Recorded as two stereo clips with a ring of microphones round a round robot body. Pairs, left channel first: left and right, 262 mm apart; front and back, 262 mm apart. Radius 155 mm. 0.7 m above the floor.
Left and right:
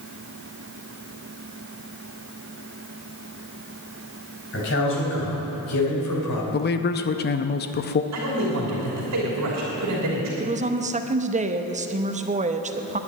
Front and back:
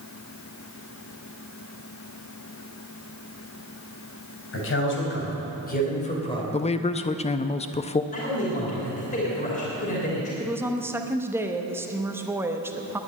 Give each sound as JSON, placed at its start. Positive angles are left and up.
{"t": 4.5, "sound": "a man speaking", "azimuth_deg": 40, "distance_m": 4.0}
{"t": 6.5, "sound": "a man speaking", "azimuth_deg": 55, "distance_m": 0.6}
{"t": 8.1, "sound": "a man speaking", "azimuth_deg": -65, "distance_m": 3.0}
{"t": 10.4, "sound": "a woman speaking", "azimuth_deg": -110, "distance_m": 0.9}